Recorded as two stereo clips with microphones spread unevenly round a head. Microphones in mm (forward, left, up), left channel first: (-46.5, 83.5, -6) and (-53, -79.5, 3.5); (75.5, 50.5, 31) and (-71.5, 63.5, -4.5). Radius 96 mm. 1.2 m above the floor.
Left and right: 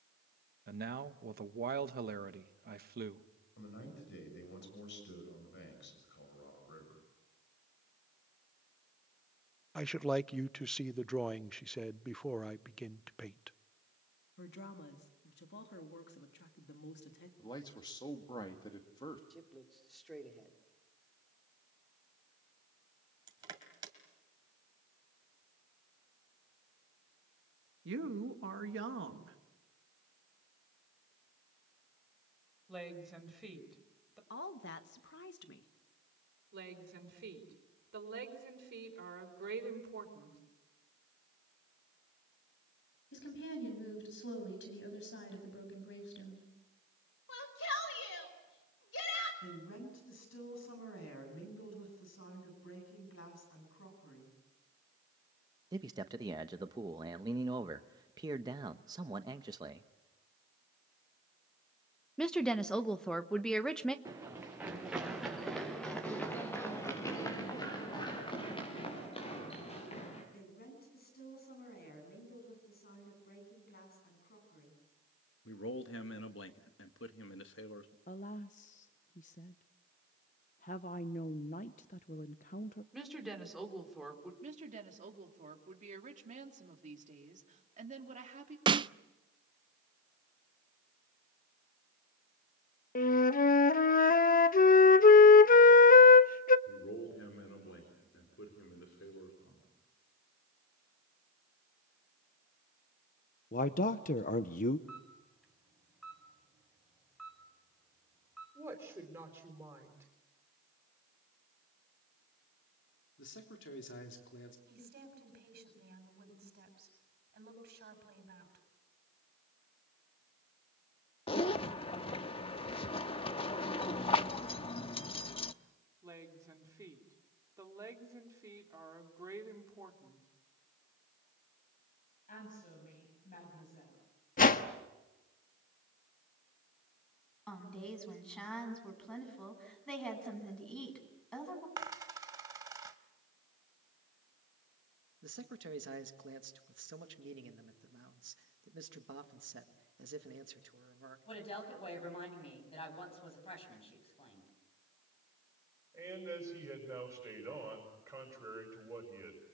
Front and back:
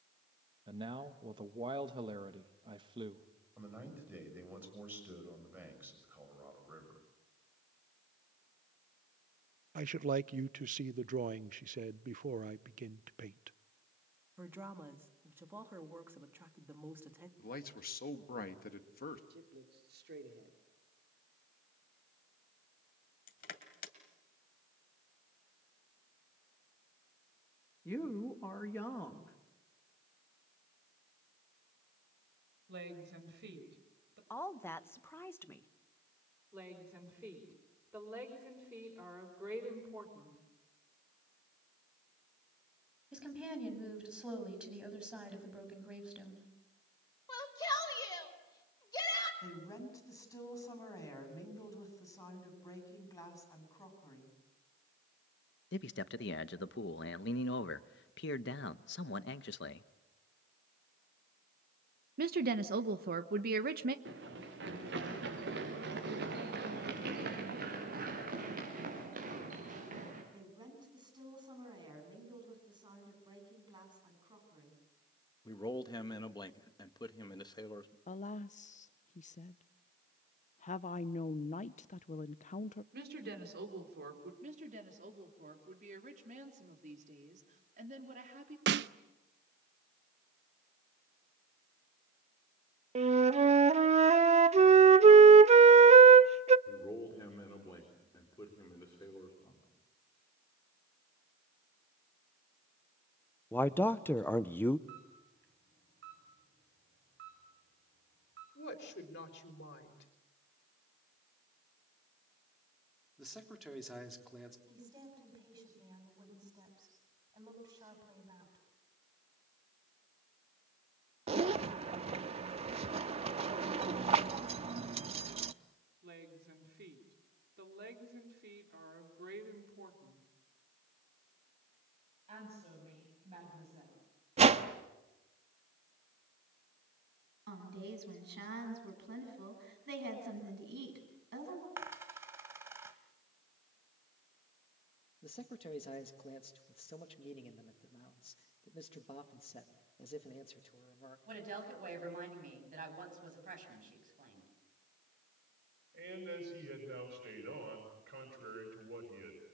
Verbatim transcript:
And now, with a wild hilarity, I flew. On the ninth day, they once more stood on the banks of the Colorado River. I should like you to see the drawing, she said, before I begin to paint. Her dramas, which of all her works have attracted the most attention. The lights were so bright that at first... Giblets straight ahead. You are young. Legs and feet. All that surprised me. Legs and feet. The legs and feet are of great importance. His companion moved slowly to the other side of the broken gravestone. I'll kill you! Get out! They rent the still summer air, mingled with the sound of breaking glass and crockery. Zippy stepped to the edge of the pool and, leaning over, peered down, somewhat anxiously. Mister Dennis Oglethorpe would be a rich man. They rent the still summer air, mingled with the sound of breaking glass and crockery. We rolled him in a blanket and put him in a sailor's... Alas, he said, have I no knight that will encounter... Mister Dennis Oglethorpe would... Mister Dennis Oglethorpe would be a rich man some of these days, and then what a happy... We rolled him in a blanket and put him in a sailor's bunk. Why, Doctor, aren't you... What should not you mind? The secretary's eyes glanced... He stamped impatiently on the wooden steps and looked sharply about. Legs and feet. The legs and feet are of great importance. Answer me, mademoiselle. On days when shines were plentiful, they had something to eat. Otherwise... The secretary's eyes glanced with so much meaning in them at the mouse that Mister Boffin said, as if in answer to her remark. What a delicate way of reminding me that I once was a freshman, she exclaimed. And as he had now stayed on, contrary to what he had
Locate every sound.
0.7 s a man speaking: 120° right, 1.1 m
3.6 s a man speaking: 95° left, 7 m
9.8 s a man speaking: 175° left, 0.6 m
14.4 s a woman speaking: 100° left, 2 m
17.4 s a man speaking: 20° left, 1.8 m
19.3 s a man speaking: straight behind, 3 m
23.3 s crushing: 25° right, 2 m
27.9 s a woman speaking: 85° right, 2 m
32.7 s a woman speaking: straight behind, 5 m
34.3 s a woman speaking: 75° left, 1.4 m
36.5 s a woman speaking: 105° right, 5 m
43.1 s a woman speaking: 90° left, 7.5 m
47.3 s a shout: 55° left, 5.5 m
49.4 s a woman speaking: 60° left, 8.5 m
55.7 s a man speaking: 20° right, 0.9 m
62.2 s a woman speaking: 175° left, 1.1 m
64.0 s running footsteps: 165° right, 6 m; by 70.2 s 140° left, 10 m
70.3 s a woman speaking: 115° left, 10 m
75.5 s a man speaking: 60° left, 1.5 m
78.1 s a woman speaking: 40° left, 0.6 m
82.9 s a woman speaking: straight behind, 4.5 m
84.4 s a woman speaking: 135° right, 3.5 m
88.7 s a snare drum: 155° right, 0.5 m
93.0 s a flute: 125° left, 0.8 m
96.7 s a man speaking: 60° left, 4 m
103.5 s a man speaking: 80° left, 0.8 m
104.9 s a camera shutter: 175° left, 6.5 m
108.5 s a woman speaking: 15° right, 3.5 m
113.2 s a man speaking: 85° left, 3.5 m
114.7 s a woman speaking: 115° right, 7 m
121.3 s a zipper: 130° left, 0.8 m
126.0 s a woman speaking: 165° right, 3.5 m
132.3 s a woman speaking: 130° left, 7.5 m
134.4 s a whoosh: 125° left, 1.3 m
137.5 s a woman speaking: 175° left, 9 m
141.8 s a dropped coin: 95° right, 1.0 m
145.2 s a man speaking: 70° right, 2 m
151.3 s a woman speaking: 145° left, 8.5 m
155.9 s a man speaking: 165° right, 7 m